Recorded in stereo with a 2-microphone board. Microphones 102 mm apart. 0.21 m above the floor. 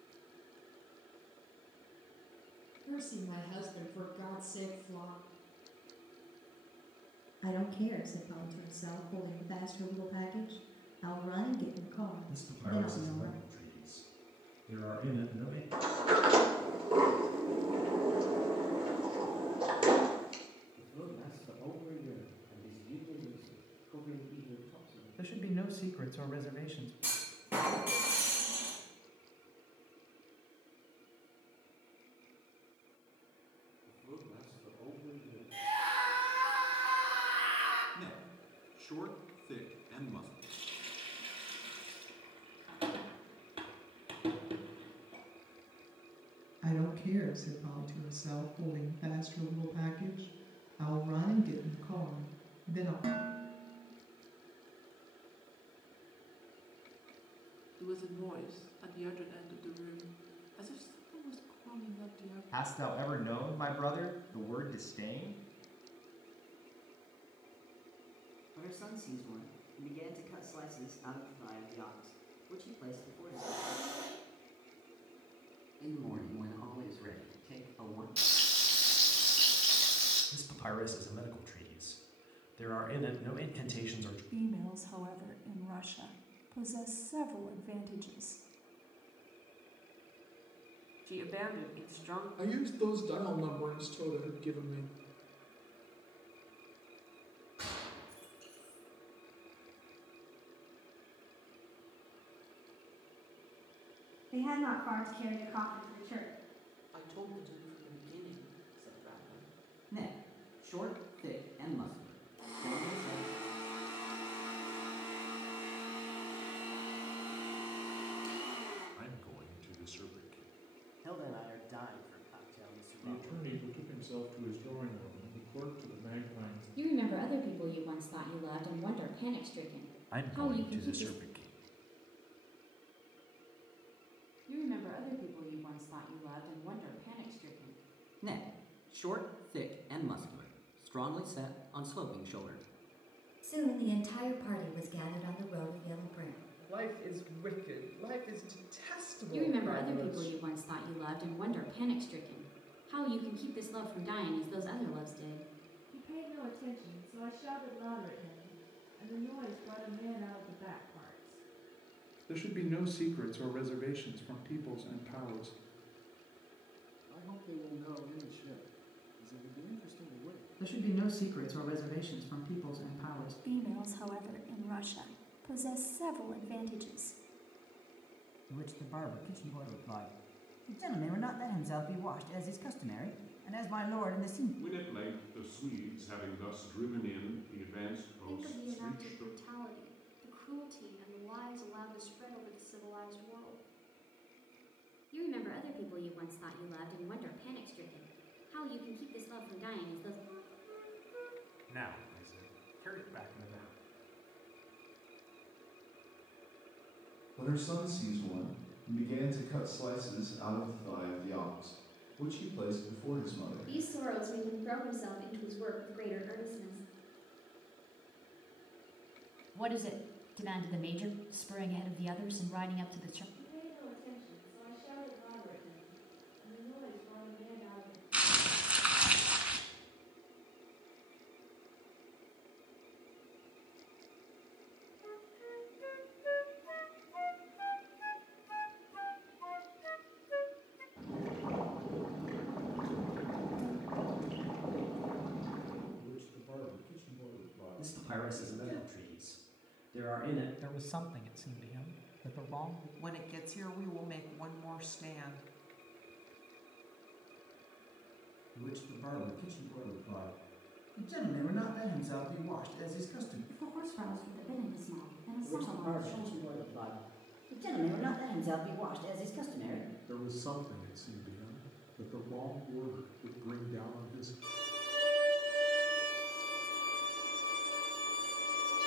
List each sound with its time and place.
2.9 s a woman speaking: 45° left (ahead or behind), 4 m
7.4 s a woman speaking: 45° left (ahead or behind), 3.5 m
12.3 s a man speaking: 50° right (ahead or behind), 6 m
15.7 s a sliding door: 65° right (ahead or behind), 4 m
20.8 s a man speaking: 10° right (ahead or behind), 3.5 m
25.2 s a man speaking: 20° left (ahead or behind), 1.1 m
27.0 s a clunk: 20° right (ahead or behind), 5 m
33.9 s a man speaking: 75° right (ahead or behind), 5.5 m
35.5 s a scream: 65° right (ahead or behind), 3.5 m
38.0 s a man speaking: centre (ahead or behind), 2 m
40.4 s a running tap: 70° right (ahead or behind), 1.9 m
46.6 s a woman speaking: 40° right (ahead or behind), 3 m
53.0 s dishes clattering: 65° right (ahead or behind), 1.9 m
57.8 s a woman speaking: 10° left (ahead or behind), 1.7 m
62.5 s a man speaking: 30° left (ahead or behind), 1.6 m
68.6 s a man speaking: 10° left (ahead or behind), 1.7 m
73.0 s a hiss: 35° right (ahead or behind), 4.5 m
75.8 s a man speaking: 10° right (ahead or behind), 1.8 m
78.2 s frying: 90° right, 4 m
80.3 s a man speaking: 20° left (ahead or behind), 1.7 m
84.3 s a woman speaking: 20° right (ahead or behind), 1.0 m
91.1 s a woman speaking: 25° right (ahead or behind), 1.1 m
92.4 s a woman speaking: 65° right (ahead or behind), 3 m
97.6 s a gunshot: 80° right, 6.5 m
104.3 s a woman speaking: 25° right (ahead or behind), 2 m
106.9 s a woman speaking: 80° right, 7 m
109.9 s a man speaking: 25° right (ahead or behind), 2 m
112.4 s a blender: 50° left (ahead or behind), 5 m
119.0 s a man speaking: 5° right (ahead or behind), 2 m
121.0 s a man speaking: 30° right (ahead or behind), 1.3 m
123.0 s a man speaking: 30° right (ahead or behind), 4 m
126.8 s a woman speaking: 55° right (ahead or behind), 3 m
130.1 s a man speaking: 20° right (ahead or behind), 1.1 m
134.5 s a woman speaking: 35° right (ahead or behind), 1.4 m
138.2 s a man speaking: 50° right (ahead or behind), 1.6 m
143.4 s a woman speaking: 35° left (ahead or behind), 2.5 m
146.7 s a woman speaking: 45° right (ahead or behind), 2.5 m
149.3 s a woman speaking: 55° right (ahead or behind), 2.5 m
155.9 s a woman speaking: 25° right (ahead or behind), 2.5 m
162.3 s a man speaking: 5° left (ahead or behind), 2.5 m
167.1 s a man speaking: 45° right (ahead or behind), 1.6 m
170.6 s a man speaking: 40° left (ahead or behind), 3 m
173.4 s a woman speaking: 20° right (ahead or behind), 1.1 m
178.5 s a man speaking: 25° left (ahead or behind), 1.1 m
184.6 s a man speaking: 10° left (ahead or behind), 2 m
188.3 s a woman speaking: 45° right (ahead or behind), 2 m
195.1 s a woman speaking: 20° left (ahead or behind), 2 m
200.3 s a flute: 20° right (ahead or behind), 1.0 m
201.7 s a man speaking: 25° right (ahead or behind), 1.6 m
207.4 s a man speaking: 30° left (ahead or behind), 6.5 m
213.7 s a woman speaking: 10° left (ahead or behind), 4.5 m
219.6 s a woman speaking: 15° right (ahead or behind), 1.7 m
223.3 s a woman speaking: 20° left (ahead or behind), 5.5 m
228.1 s crumpling: 15° right (ahead or behind), 1.3 m
235.0 s a flute: 20° left (ahead or behind), 0.5 m
241.0 s boiling: centre (ahead or behind), 7.5 m
246.0 s a man speaking: 20° left (ahead or behind), 4.5 m
247.8 s a man speaking: 55° right (ahead or behind), 2.5 m
250.6 s a man speaking: 10° left (ahead or behind), 1.0 m
253.0 s a woman speaking: 10° left (ahead or behind), 1.2 m
258.6 s a man speaking: 35° left (ahead or behind), 3 m
263.5 s a woman speaking: 25° right (ahead or behind), 1.9 m
265.4 s a man speaking: 75° right (ahead or behind), 6 m
270.1 s a man speaking: 35° right (ahead or behind), 3 m
274.4 s a violin: 75° right (ahead or behind), 5.5 m